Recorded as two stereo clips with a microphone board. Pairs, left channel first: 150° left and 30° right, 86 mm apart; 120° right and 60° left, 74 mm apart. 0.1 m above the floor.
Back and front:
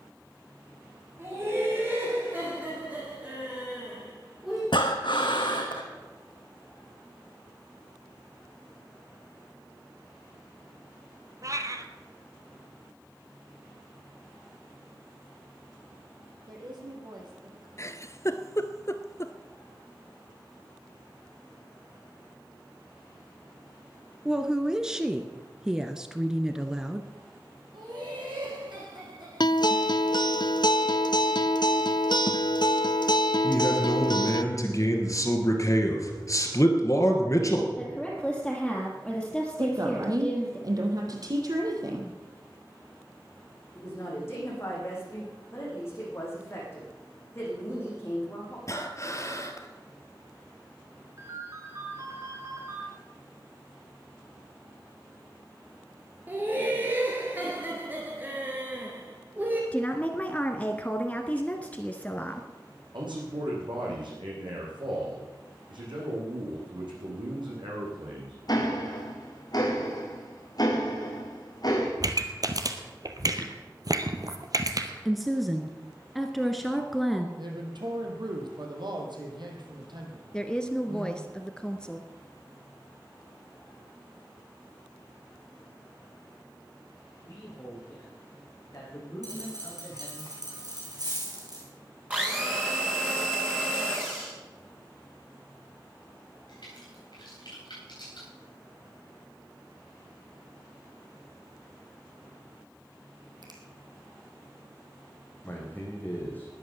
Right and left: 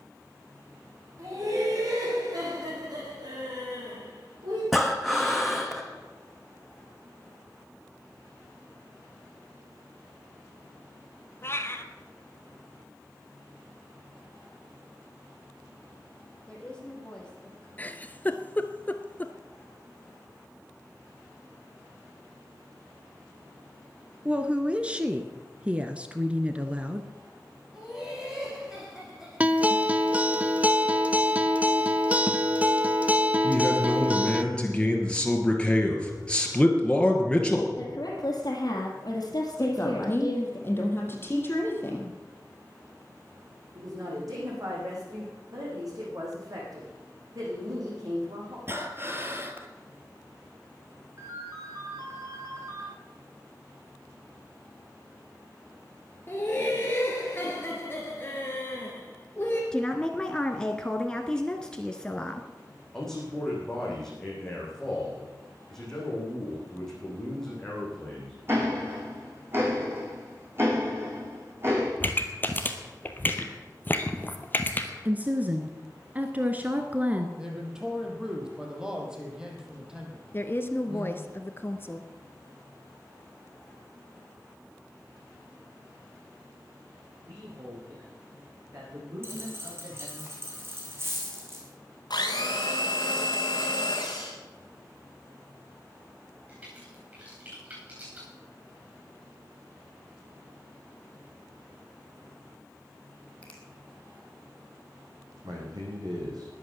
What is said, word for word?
Well, who is she? He asked, reading it aloud. We have known a man to gain the sobriquet of Split Log Mitchell. The correct list I have are the stuff states got money and don't have to teach or anything. It was not a dignified recipe, but at least it was effective. That Lily came to our home. Do not make my arm ache holding out these notes to you so long. Unsupported bodies in air fall is a general rule to which balloons and aeroplanes and Susan, after a sharp glance, they have been torn and bruised by the logs he had yanked from the tender. There is no voice of the consul. We hold that the movement of the heavens My opinion is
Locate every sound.
1.2 s laughter: 25° left, 5 m; by 4.6 s 60° left, 5 m
4.7 s breathing: 150° left, 1.9 m
11.4 s a cat meowing: 70° right, 1.1 m
16.5 s a woman speaking: 45° right, 4.5 m
17.8 s a giggle: straight behind, 0.8 m
24.2 s a woman speaking: 35° left, 1.1 m
27.7 s laughter: 25° right, 6.5 m
29.4 s a guitar: 130° left, 0.6 m
33.4 s a man speaking: 170° left, 2.5 m
37.8 s a woman speaking: 125° right, 2.5 m
39.6 s a woman speaking: 65° right, 3 m
43.8 s a woman speaking: 90° left, 7 m
48.7 s breathing: 110° left, 1.4 m
51.2 s a ringtone: 20° left, 3 m
56.3 s laughter: 80° right, 1.9 m
59.7 s a woman speaking: straight behind, 1.1 m
62.9 s a man speaking: 35° right, 5.5 m
68.5 s ticking: 115° left, 3.5 m
72.0 s a pop: 60° right, 1.3 m
75.0 s a woman speaking: 60° left, 1.1 m
77.4 s a man speaking: 20° right, 3.5 m
80.3 s a woman speaking: 140° right, 1.3 m
87.2 s a man speaking: 100° left, 8.5 m
89.2 s a dropped coin: 5° left, 3.5 m
92.1 s a blender: 100° right, 2.5 m
96.5 s a crack: 125° left, 10 m
103.4 s a finger snap: 50° right, 2.5 m
105.4 s a man speaking: 85° left, 5 m